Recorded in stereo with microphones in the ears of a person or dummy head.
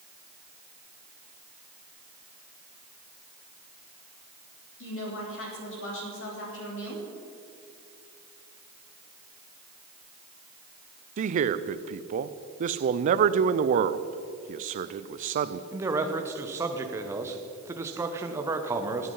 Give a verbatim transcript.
Do you know why cats always wash themselves after a meal? See here, good people, this will never do in the world, he asserted with sudden. In their efforts to subjugate us, the destruction of our commerce,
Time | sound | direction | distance
4.8 | a woman speaking | 85° left | 3.5 m
11.2 | a man speaking | 55° right (ahead or behind) | 0.5 m
15.7 | a man speaking | 25° right (ahead or behind) | 1.1 m